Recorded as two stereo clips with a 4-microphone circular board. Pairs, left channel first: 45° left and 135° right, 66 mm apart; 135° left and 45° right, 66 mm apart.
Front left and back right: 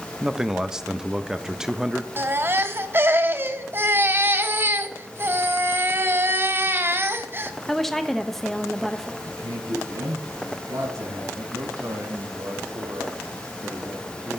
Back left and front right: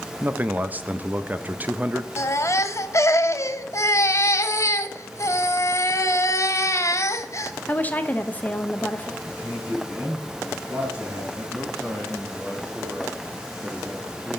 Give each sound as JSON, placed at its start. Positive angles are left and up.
{"t": 0.2, "sound": "a man speaking", "azimuth_deg": -65, "distance_m": 0.5}
{"t": 2.2, "sound": "a baby crying", "azimuth_deg": 170, "distance_m": 0.6}
{"t": 7.7, "sound": "a woman speaking", "azimuth_deg": 125, "distance_m": 0.8}
{"t": 9.2, "sound": "a man speaking", "azimuth_deg": -110, "distance_m": 7.0}
{"t": 11.4, "sound": "a man speaking", "azimuth_deg": -115, "distance_m": 1.5}